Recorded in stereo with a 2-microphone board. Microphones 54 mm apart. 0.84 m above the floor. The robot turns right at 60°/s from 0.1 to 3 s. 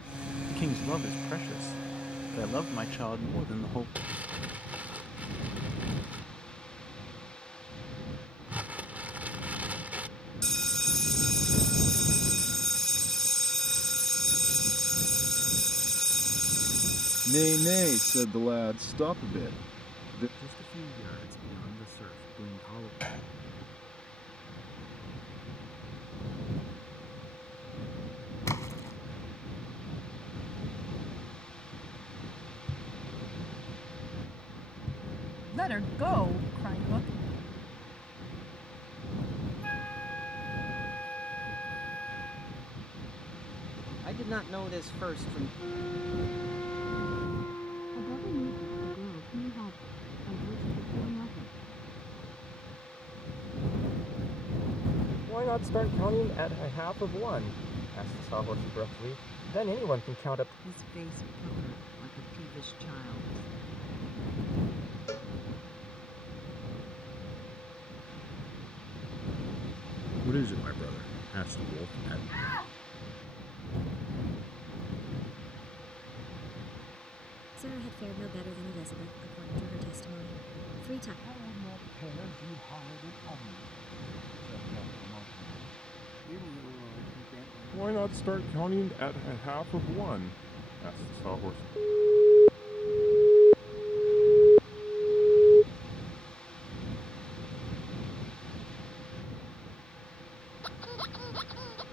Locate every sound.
0.5 s a man speaking: 10° left; by 3.9 s 160° left
4.0 s crumpling: 30° right (ahead or behind)
10.4 s a bell: 10° left (ahead or behind)
17.2 s a man speaking: 25° right (ahead or behind)
20.4 s a man speaking: 45° left (ahead or behind)
23.0 s a gunshot: 25° left (ahead or behind)
28.5 s a splash: 70° left (ahead or behind)
32.7 s a thud: 15° right (ahead or behind)
35.5 s a woman speaking: 5° left (ahead or behind)
39.6 s a flute: 25° left (ahead or behind)
44.0 s a man speaking: 15° right (ahead or behind)
45.6 s a flute: 65° left (ahead or behind)
48.0 s a woman speaking: 70° left (ahead or behind)
55.3 s a man speaking: 70° left (ahead or behind)
60.6 s a woman speaking: 25° left (ahead or behind)
65.1 s a cowbell: 70° left (ahead or behind)
70.2 s a man speaking: 50° left (ahead or behind)
72.3 s a shout: 65° left (ahead or behind)
77.6 s a woman speaking: centre (ahead or behind)
81.2 s a man speaking: 20° left (ahead or behind)
86.3 s a man speaking: 5° left (ahead or behind)
87.7 s a man speaking: 40° left (ahead or behind)
91.8 s an alarm: 15° right (ahead or behind)
100.6 s a squeak: 25° left (ahead or behind)